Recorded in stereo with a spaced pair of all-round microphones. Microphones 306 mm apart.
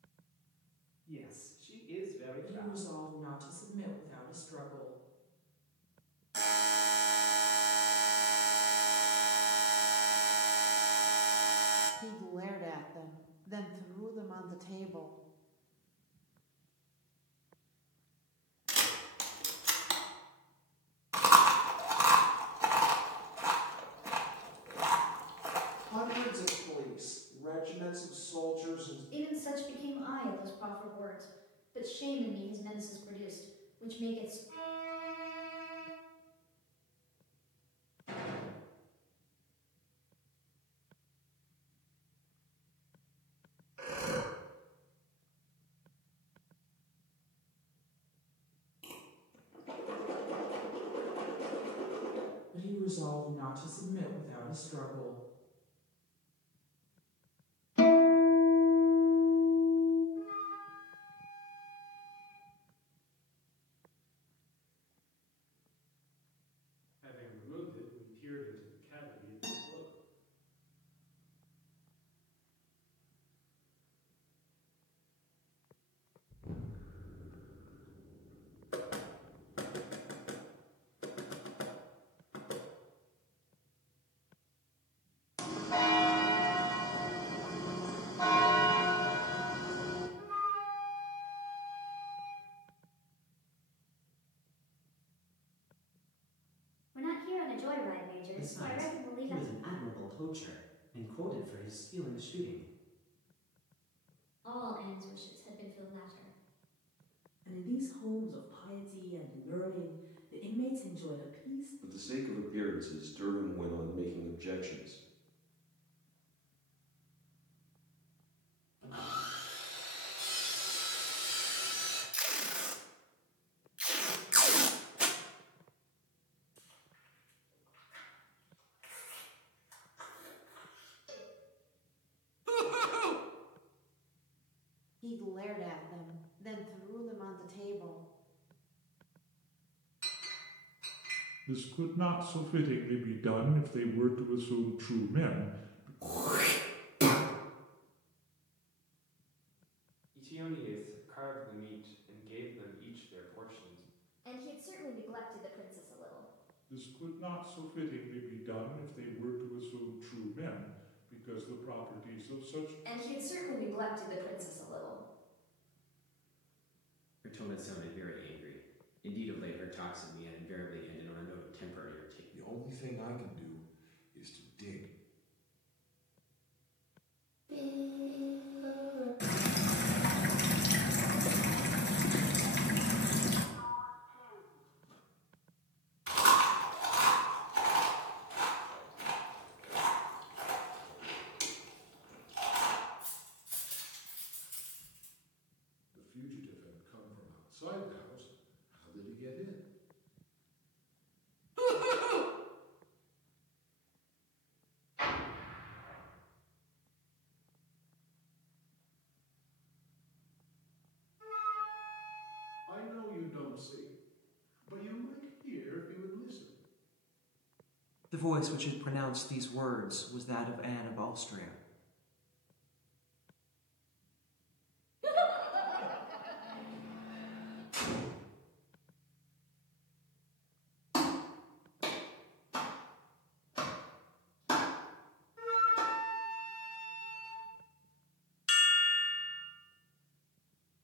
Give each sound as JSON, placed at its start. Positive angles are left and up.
{"t": 1.1, "sound": "a man speaking", "side_deg": 40, "distance_m": 1.9}
{"t": 2.4, "sound": "a woman speaking", "side_deg": 75, "distance_m": 2.5}
{"t": 6.3, "sound": "a buzzer", "side_deg": -35, "distance_m": 0.5}
{"t": 12.0, "sound": "a woman speaking", "side_deg": -10, "distance_m": 0.7}
{"t": 18.7, "sound": "a camera shutter", "side_deg": -40, "distance_m": 0.9}
{"t": 21.1, "sound": "chewing", "side_deg": -10, "distance_m": 0.7}
{"t": 25.9, "sound": "a woman speaking", "side_deg": 40, "distance_m": 2.0}
{"t": 29.1, "sound": "a woman speaking", "side_deg": 30, "distance_m": 2.5}
{"t": 34.5, "sound": "a violin", "side_deg": 65, "distance_m": 2.0}
{"t": 38.1, "sound": "a gunshot", "side_deg": 40, "distance_m": 3.0}
{"t": 43.8, "sound": "breathing", "side_deg": -65, "distance_m": 1.0}
{"t": 48.8, "sound": "a whoosh", "side_deg": 20, "distance_m": 1.4}
{"t": 52.5, "sound": "a woman speaking", "side_deg": 40, "distance_m": 2.0}
{"t": 57.8, "sound": "a guitar", "side_deg": 50, "distance_m": 0.6}
{"t": 60.2, "sound": "a flute", "side_deg": 25, "distance_m": 1.8}
{"t": 67.0, "sound": "a man speaking", "side_deg": 75, "distance_m": 2.5}
{"t": 69.4, "sound": "a guitar", "side_deg": 40, "distance_m": 1.8}
{"t": 76.3, "sound": "an explosion", "side_deg": 30, "distance_m": 0.8}
{"t": 78.7, "sound": "knocking", "side_deg": 45, "distance_m": 0.6}
{"t": 85.4, "sound": "a bell", "side_deg": 10, "distance_m": 0.6}
{"t": 90.2, "sound": "a flute", "side_deg": 55, "distance_m": 2.5}
{"t": 97.0, "sound": "a woman speaking", "side_deg": 80, "distance_m": 2.0}
{"t": 98.3, "sound": "a man speaking", "side_deg": 15, "distance_m": 3.0}
{"t": 104.4, "sound": "a woman speaking", "side_deg": 30, "distance_m": 2.0}
{"t": 107.5, "sound": "a woman speaking", "side_deg": 80, "distance_m": 1.6}
{"t": 111.8, "sound": "a man speaking", "side_deg": -15, "distance_m": 1.6}
{"t": 118.8, "sound": "sawing", "side_deg": 55, "distance_m": 1.6}
{"t": 122.1, "sound": "tape being pulled", "side_deg": -5, "distance_m": 0.5}
{"t": 126.5, "sound": "chewing", "side_deg": 10, "distance_m": 3.0}
{"t": 131.1, "sound": "a cowbell", "side_deg": 15, "distance_m": 1.4}
{"t": 132.5, "sound": "laughter", "side_deg": -70, "distance_m": 0.6}
{"t": 135.0, "sound": "a woman speaking", "side_deg": 0, "distance_m": 0.9}
{"t": 140.0, "sound": "a clink", "side_deg": -45, "distance_m": 2.0}
{"t": 141.5, "sound": "a man speaking", "side_deg": -55, "distance_m": 0.5}
{"t": 146.0, "sound": "throat clearing", "side_deg": -35, "distance_m": 1.5}
{"t": 150.2, "sound": "a man speaking", "side_deg": -15, "distance_m": 2.5}
{"t": 154.2, "sound": "a woman speaking", "side_deg": 15, "distance_m": 0.9}
{"t": 156.7, "sound": "a man speaking", "side_deg": 35, "distance_m": 1.6}
{"t": 162.8, "sound": "a woman speaking", "side_deg": 35, "distance_m": 3.0}
{"t": 167.2, "sound": "a man speaking", "side_deg": 35, "distance_m": 0.8}
{"t": 172.3, "sound": "a man speaking", "side_deg": 30, "distance_m": 1.1}
{"t": 177.5, "sound": "singing", "side_deg": -50, "distance_m": 1.1}
{"t": 179.2, "sound": "dripping", "side_deg": 35, "distance_m": 0.5}
{"t": 183.6, "sound": "a sliding door", "side_deg": 20, "distance_m": 0.5}
{"t": 186.1, "sound": "chewing", "side_deg": -50, "distance_m": 1.6}
{"t": 193.0, "sound": "keys jangling", "side_deg": 50, "distance_m": 3.0}
{"t": 196.0, "sound": "a man speaking", "side_deg": -50, "distance_m": 1.3}
{"t": 201.6, "sound": "laughter", "side_deg": -75, "distance_m": 0.7}
{"t": 205.0, "sound": "an explosion", "side_deg": 35, "distance_m": 3.0}
{"t": 211.2, "sound": "a flute", "side_deg": -40, "distance_m": 2.0}
{"t": 212.7, "sound": "a man speaking", "side_deg": 85, "distance_m": 2.5}
{"t": 218.1, "sound": "a woman speaking", "side_deg": 60, "distance_m": 0.6}
{"t": 225.0, "sound": "laughter", "side_deg": -30, "distance_m": 0.6}
{"t": 226.4, "sound": "a microwave", "side_deg": 60, "distance_m": 1.6}
{"t": 227.7, "sound": "a gunshot", "side_deg": 60, "distance_m": 1.5}
{"t": 230.9, "sound": "a clap", "side_deg": 15, "distance_m": 2.0}
{"t": 235.4, "sound": "a flute", "side_deg": 60, "distance_m": 3.0}
{"t": 238.5, "sound": "a chime", "side_deg": 45, "distance_m": 0.6}